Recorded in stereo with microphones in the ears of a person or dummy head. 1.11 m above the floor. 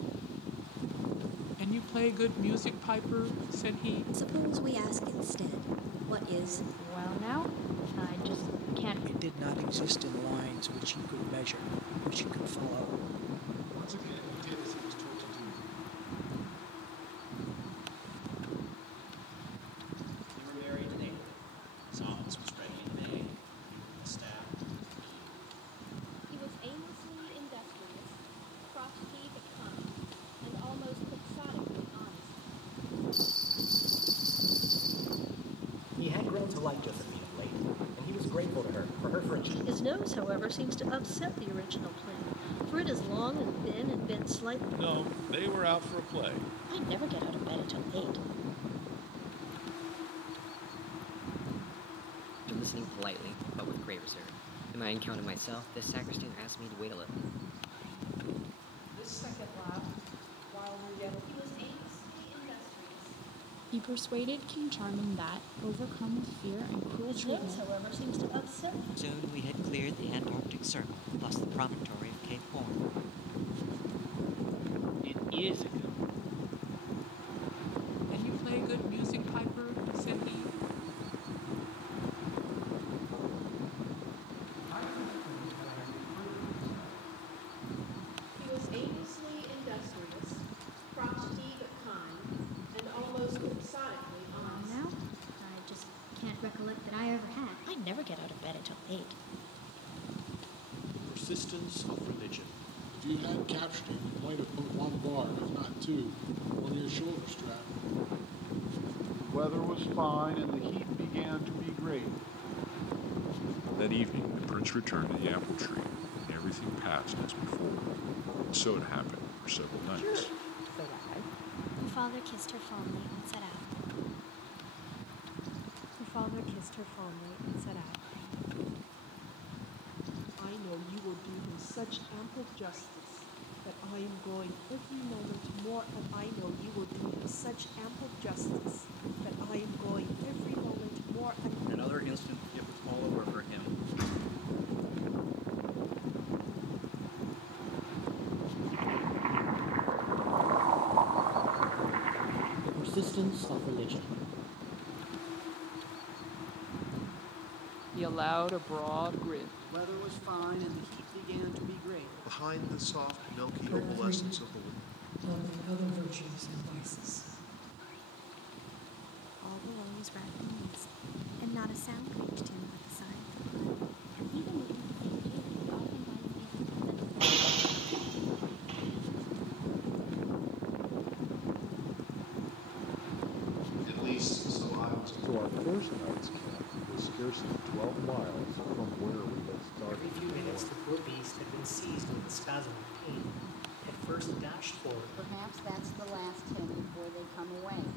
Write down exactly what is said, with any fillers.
"And you play good music, Piper?" said he. "Suppose we ask instead, what is..." "Well now, I just can't..." It did not exist in lines which he could measure, which he could follow. Once again, he did as he was told to do. They were married in April. His office was ready in May. The staff. He was aimlessly industrious, crotchety but kind, and almost quixotically honest. He had grown to like Josephine of late, and he was grateful to her for her friendship. His nose, however, seems to upset the original plan, for it is long and thin and bent slightly. No, they were out for a play. I never get out of bed until eight. I'm listening politely, but with great reserve. In my encounter myself, this sacristan asked me to wait a little. This second laugh, while we yet he was aimlessly industrious. He persuaded King Charming that, overcome with fear and cruel treatment, his nose, however, seems to upset him. Soon we had cleared the Antarctic Circle, plus the promontory of Cape Horn. It is a good one. "And you play good music, Piper?" said he. He was aimlessly industrious, crotchety but kind, and almost quixotically honest. Now, I just can't recollect that I ever had. I never get out of bed until eight. Persistence of religion. If you had captured him, you might have put one bar, if not two, on your shoulder strap. The weather was fine and the heat began to be great. That evening, the prince returned to the apple tree, and everything passed as before. And so it happened for several nights. Sure. So I. Her father kissed her fondly and set out. Her father kissed her fondly and set out. "I know you will do him such ample justice that I am going every moment more, and I know you will do him such ample justice that I am going every moment more." And another instant, it was all over for him. The persistence of religion. He allowed a broad grin. The weather was fine and the heat began to be great. Behind the soft, milky opalescence of the wind are the other virtues and vices. All below was wrapped in mist, and not a sound reached him but the sigh of the blood. And even with the faint he often might be At least, so I was. So our first night's camp was scarcely twelve miles from where we had started. Every few minutes the poor beast had been seized with a spasm of pain. At first dashed forward. Perhaps that's the last hymn before they come away.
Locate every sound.
1.6 s a woman speaking: 75° left (ahead or behind), 0.8 m
4.1 s a woman speaking: 65° right (ahead or behind), 2.5 m
6.8 s a woman speaking: 10° left (ahead or behind), 1.9 m
9.1 s a man speaking: 55° right (ahead or behind), 1.7 m
13.7 s a man speaking: 40° right (ahead or behind), 9.5 m
20.4 s a man speaking: 70° right (ahead or behind), 8.5 m
26.3 s a woman speaking: 25° right (ahead or behind), 1.1 m
33.1 s a bell: 5° left (ahead or behind), 4 m
36.0 s a man speaking: 30° left (ahead or behind), 4 m
39.7 s a woman speaking: 5° right (ahead or behind), 1.7 m
44.8 s a man speaking: 40° right (ahead or behind), 0.7 m
46.7 s a woman speaking: 35° right (ahead or behind), 1.8 m
52.5 s a man speaking: 5° left (ahead or behind), 1.1 m
59.0 s a woman speaking: 10° left (ahead or behind), 7 m
61.3 s a woman speaking: 60° left (ahead or behind), 7 m
63.7 s a woman speaking: 25° right (ahead or behind), 0.8 m
67.1 s a woman speaking: 30° right (ahead or behind), 2.5 m
69.0 s a man speaking: 35° left (ahead or behind), 0.5 m
75.0 s a man speaking: 10° right (ahead or behind), 1.6 m
78.1 s a woman speaking: 80° left, 1.8 m
84.7 s a man speaking: 70° left (ahead or behind), 8 m
88.4 s a woman speaking: 45° right (ahead or behind), 4 m
94.3 s a woman speaking: 70° right (ahead or behind), 1.7 m
97.7 s a woman speaking: 35° left (ahead or behind), 1.4 m
100.9 s a man speaking: 45° left (ahead or behind), 3.5 m
102.9 s a man speaking: 30° right (ahead or behind), 3 m
109.2 s a man speaking: 5° right (ahead or behind), 2 m
113.8 s a man speaking: 65° left (ahead or behind), 0.8 m
119.7 s a woman speaking: 45° left (ahead or behind), 1.0 m
121.8 s a woman speaking: 25° left (ahead or behind), 0.9 m
126.0 s a woman speaking: 40° left (ahead or behind), 0.9 m
130.4 s a woman speaking: 35° left (ahead or behind), 1.4 m
136.1 s a woman speaking: 50° left (ahead or behind), 1.5 m
141.7 s a man speaking: 80° left, 1.6 m
144.0 s a door slam: 85° left, 7 m
148.7 s boiling: 35° right (ahead or behind), 2.5 m
152.6 s a man speaking: 30° right (ahead or behind), 1.1 m
157.9 s a woman speaking: 5° left (ahead or behind), 0.7 m
159.6 s a man speaking: 75° right (ahead or behind), 2.5 m
162.2 s a man speaking: 60° left (ahead or behind), 1.8 m
163.7 s a man speaking: 50° right (ahead or behind), 6 m
169.4 s a woman speaking: 50° left (ahead or behind), 0.8 m
174.3 s a woman speaking: 35° left (ahead or behind), 3.5 m
177.1 s breaking glass: 30° right (ahead or behind), 1.9 m
183.8 s a man speaking: 80° left, 9.5 m
185.2 s a man speaking: 20° left (ahead or behind), 0.8 m
189.9 s a man speaking: 65° left (ahead or behind), 4 m
195.2 s a woman speaking: 15° right (ahead or behind), 2.5 m